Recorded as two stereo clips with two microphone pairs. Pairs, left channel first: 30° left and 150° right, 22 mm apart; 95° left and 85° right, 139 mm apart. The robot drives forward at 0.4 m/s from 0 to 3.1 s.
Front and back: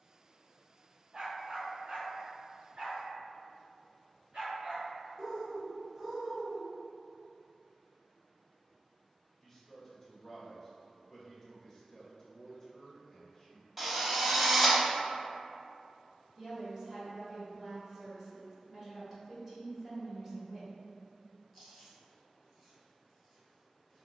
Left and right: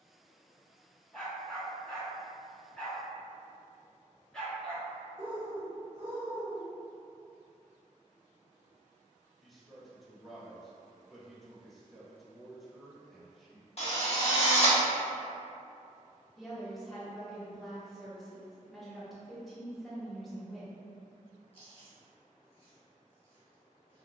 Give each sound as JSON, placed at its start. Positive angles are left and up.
{"t": 1.1, "sound": "a dog barking", "azimuth_deg": 175, "distance_m": 0.9}
{"t": 5.2, "sound": "a bird", "azimuth_deg": -105, "distance_m": 1.2}
{"t": 9.4, "sound": "a man speaking", "azimuth_deg": 5, "distance_m": 0.9}
{"t": 13.8, "sound": "a drill", "azimuth_deg": 130, "distance_m": 0.6}
{"t": 16.4, "sound": "a woman speaking", "azimuth_deg": 180, "distance_m": 1.0}
{"t": 21.5, "sound": "chewing", "azimuth_deg": 130, "distance_m": 1.2}